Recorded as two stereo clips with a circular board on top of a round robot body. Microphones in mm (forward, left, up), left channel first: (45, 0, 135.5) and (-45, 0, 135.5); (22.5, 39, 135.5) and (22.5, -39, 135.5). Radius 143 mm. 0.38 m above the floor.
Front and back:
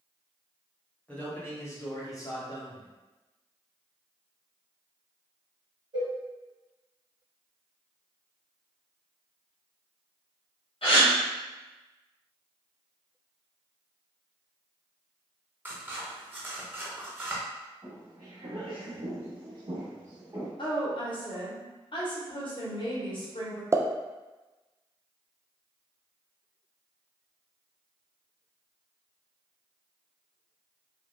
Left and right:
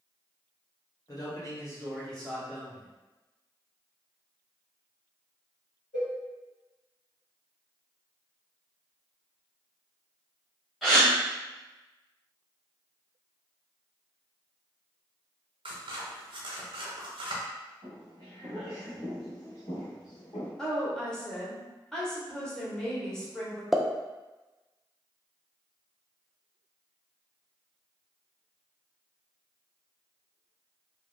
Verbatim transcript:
But opening his door, he saw them. Oh, I said, I suppose there may be spring...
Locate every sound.
1.1 s a man speaking: 70° left, 1.4 m; by 2.9 s 30° right, 1.2 m
5.9 s a cowbell: 140° left, 1.1 m
10.8 s a gasp: 5° left, 1.5 m
15.7 s scissors: 110° right, 0.6 m
17.8 s footsteps: 115° right, 0.8 m; by 20.5 s 115° left, 0.9 m
20.6 s a woman speaking: 10° left, 1.4 m
23.7 s a pop: 175° right, 0.5 m